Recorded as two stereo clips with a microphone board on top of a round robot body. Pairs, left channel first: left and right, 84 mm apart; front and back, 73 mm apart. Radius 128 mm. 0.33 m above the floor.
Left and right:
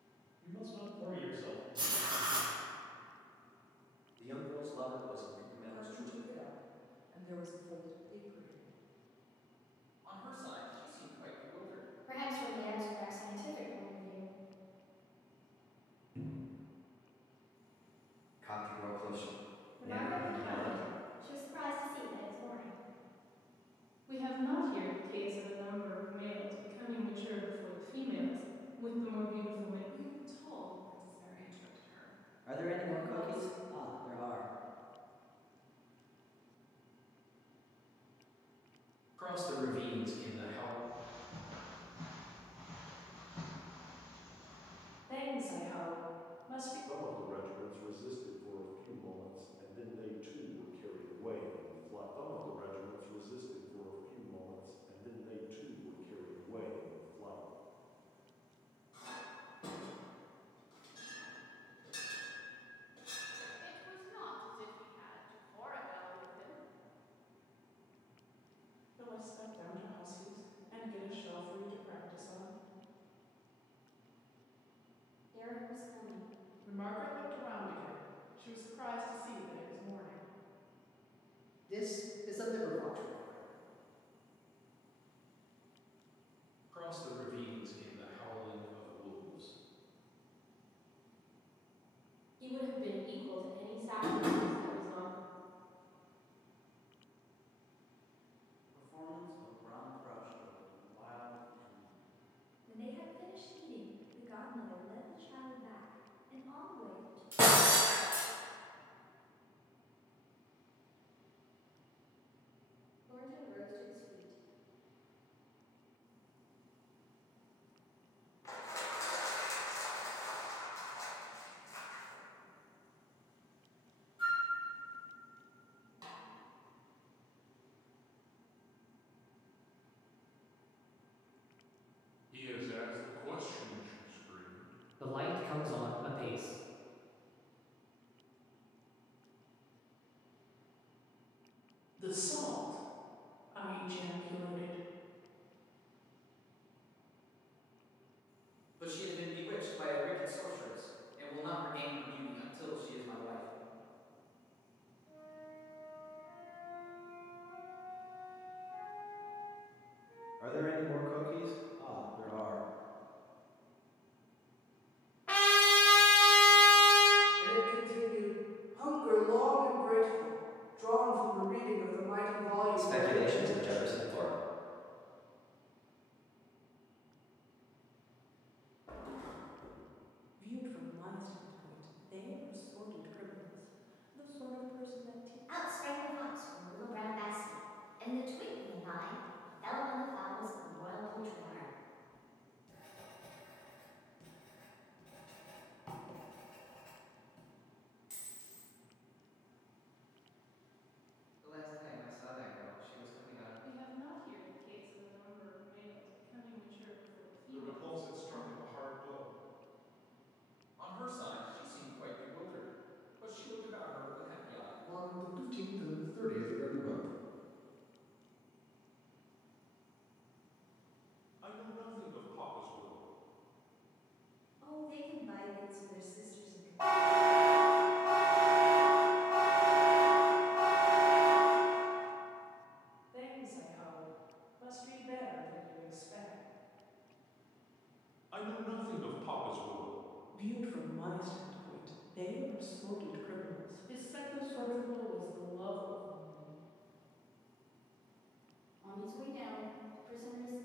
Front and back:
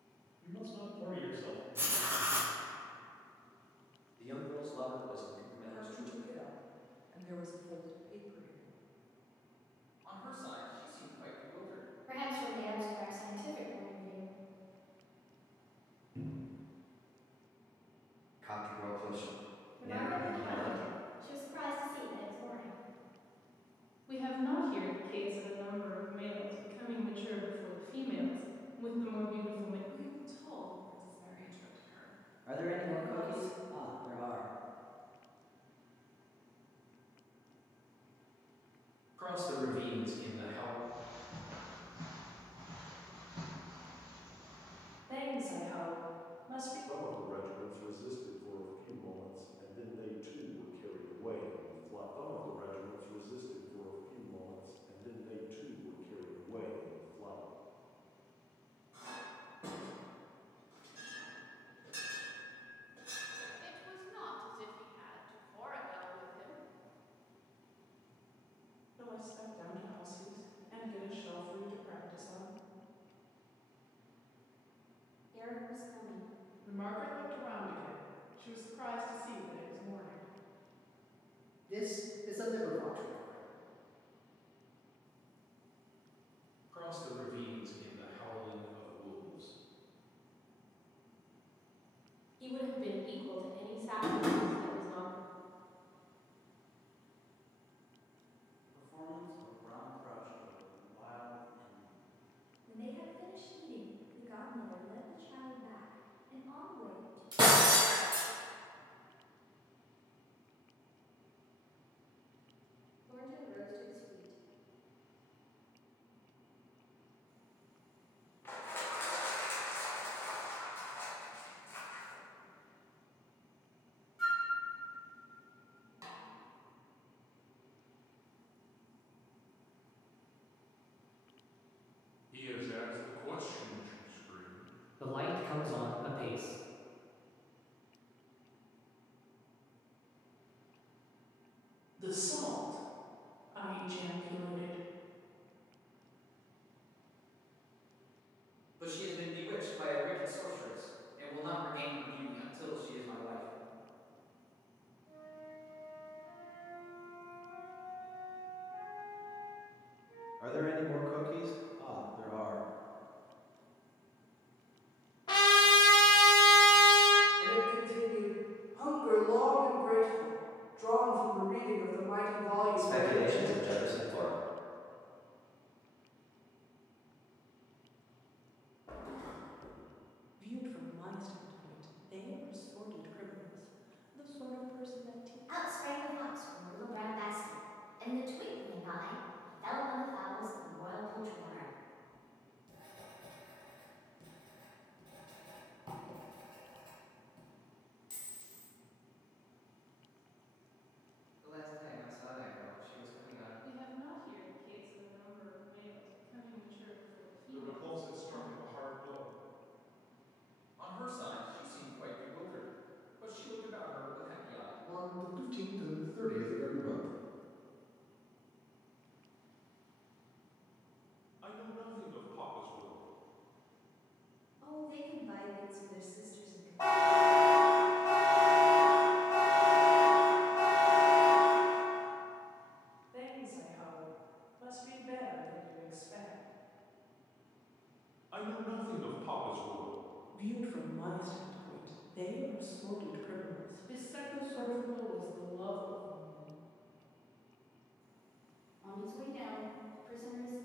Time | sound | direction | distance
0.4 | a man speaking | 45° right | 1.4 m
1.8 | writing | 120° right | 0.6 m
4.2 | a man speaking | 70° right | 1.1 m
5.7 | a woman speaking | 105° right | 1.0 m
10.0 | a man speaking | 115° right | 1.8 m
12.1 | a woman speaking | 115° left | 1.4 m
16.1 | a cupboard door | 145° right | 0.7 m
18.4 | a man speaking | 110° left | 1.5 m
19.8 | a woman speaking | 140° right | 1.5 m
24.1 | a woman speaking | 65° right | 1.2 m
29.9 | a woman speaking | 175° right | 1.7 m
32.5 | a man speaking | 170° right | 0.9 m
39.2 | a man speaking | 175° right | 1.5 m
40.8 | footsteps | 90° right | 0.8 m
45.1 | a woman speaking | 145° left | 1.9 m
46.9 | a man speaking | 25° right | 1.0 m
52.1 | a man speaking | 40° left | 1.1 m
58.9 | a clink | 120° left | 1.5 m
63.6 | a woman speaking | 95° left | 0.9 m
69.0 | a woman speaking | 80° left | 1.9 m
75.3 | a woman speaking | 100° right | 1.9 m
76.7 | a woman speaking | 40° left | 1.2 m
81.7 | a man speaking | 160° left | 0.8 m
86.7 | a man speaking | straight ahead | 1.5 m
92.4 | a woman speaking | 90° right | 1.3 m
94.0 | tapping | 90° right | 1.2 m
98.6 | a man speaking | 40° left | 1.7 m
102.7 | a woman speaking | 150° right | 0.9 m
107.3 | breaking glass | 155° right | 1.1 m
113.1 | a woman speaking | 100° right | 1.7 m
118.5 | crushing | 50° left | 0.7 m
124.2 | a flute | 95° right | 1.6 m
126.0 | a snare drum | 135° right | 0.7 m
132.3 | a man speaking | 35° right | 0.9 m
135.0 | a man speaking | 35° right | 0.9 m
142.0 | a woman speaking | 150° left | 2.0 m
148.8 | a man speaking | 150° left | 1.7 m
155.1 | a flute | 155° left | 1.5 m
160.4 | a man speaking | 70° left | 0.9 m
165.3 | a trumpet | 15° left | 0.6 m
167.4 | a woman speaking | 40° right | 1.9 m
172.8 | a man speaking | 5° left | 1.3 m
178.9 | a thud | 40° left | 0.9 m
180.4 | a woman speaking | 110° right | 0.8 m
185.5 | a woman speaking | 160° left | 2.0 m
192.1 | writing | 170° left | 0.7 m
198.1 | a dropped coin | 5° right | 1.1 m
201.4 | a man speaking | 160° left | 2.0 m
203.6 | a woman speaking | 145° left | 1.9 m
207.5 | a man speaking | 170° left | 1.7 m
210.8 | a man speaking | 130° right | 1.9 m
214.9 | a man speaking | 145° left | 1.3 m
221.4 | a man speaking | 65° left | 1.1 m
224.6 | a woman speaking | 175° right | 1.4 m
226.8 | a buzzer | 40° right | 1.9 m
233.1 | a woman speaking | 130° right | 1.4 m
238.3 | a man speaking | 165° left | 1.0 m
240.3 | a woman speaking | 30° left | 0.9 m
243.9 | a woman speaking | 40° left | 1.2 m
248.8 | a woman speaking | 75° right | 1.2 m